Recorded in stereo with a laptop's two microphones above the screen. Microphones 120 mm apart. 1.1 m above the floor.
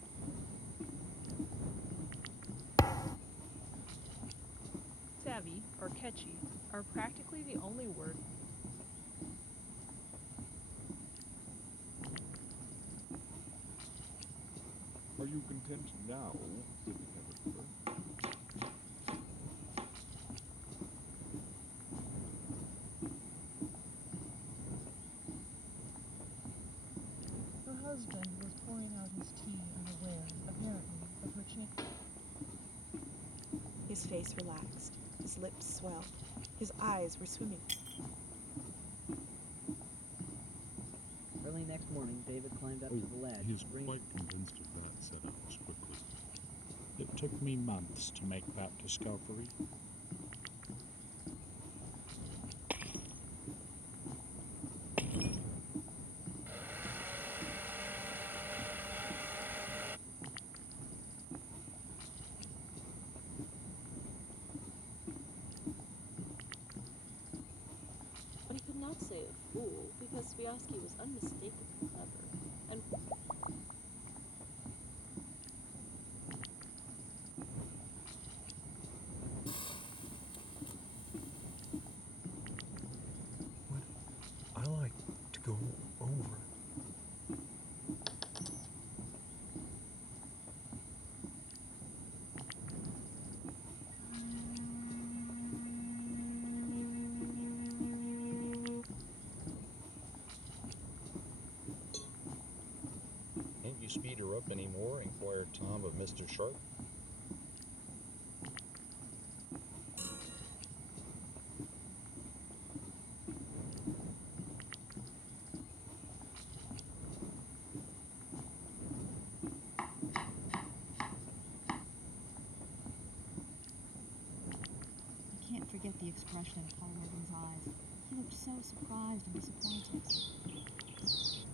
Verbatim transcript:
Savvy, or catchy, are practically the only word Are you content now living everywhere? Her husband was pouring out his tea unaware, apparently, of her change. His face relaxed, his lips swelled, his eyes were swimming. Early next morning, David climbed up oh, to the ledge. He's quite convinced of that, said Alice quickly. It took me months to make that discovery. But he could not say a fool, because Sviazhsky was unmistakably clever, and what I like to go over. Speed her up anymore? Inquired Tom of Mister Sharp. I can't forget the expression in Paul Morgan's eyes. He looked so surprised and disappointed.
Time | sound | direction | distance
2.8 | a thud | 30° left (ahead or behind) | ?
5.2 | a woman speaking | 10° left (ahead or behind) | ?
15.2 | a man speaking | 55° right (ahead or behind) | ?
17.9 | chopping | 55° right (ahead or behind) | ?
27.7 | a woman speaking | 40° right (ahead or behind) | ?
31.8 | a pop | 30° left (ahead or behind) | ?
33.9 | a woman speaking | 65° right (ahead or behind) | ?
37.7 | breaking glass | 85° right | ?
41.4 | a man speaking | 55° right (ahead or behind) | ?
42.9 | a man speaking | 75° left (ahead or behind) | ?
47.0 | a man speaking | 70° left (ahead or behind) | ?
52.7 | breaking glass | 15° right (ahead or behind) | ?
56.5 | a blender | 15° right (ahead or behind) | ?
68.5 | a woman speaking | 55° left (ahead or behind) | ?
72.9 | a pop | 75° left (ahead or behind) | ?
79.5 | a hiss | 45° left (ahead or behind) | ?
83.7 | a man speaking | centre (ahead or behind) | ?
88.1 | a dropped coin | 5° left (ahead or behind) | ?
93.9 | a flute | 70° left (ahead or behind) | ?
98.9 | a splash | 75° left (ahead or behind) | ?
101.9 | a cowbell | 60° left (ahead or behind) | ?
103.6 | a man speaking | 85° right | ?
110.0 | a chime | 15° right (ahead or behind) | ?
119.8 | chopping | 10° left (ahead or behind) | ?
125.3 | a woman speaking | 65° right (ahead or behind) | ?
129.6 | a bird | 60° right (ahead or behind) | ?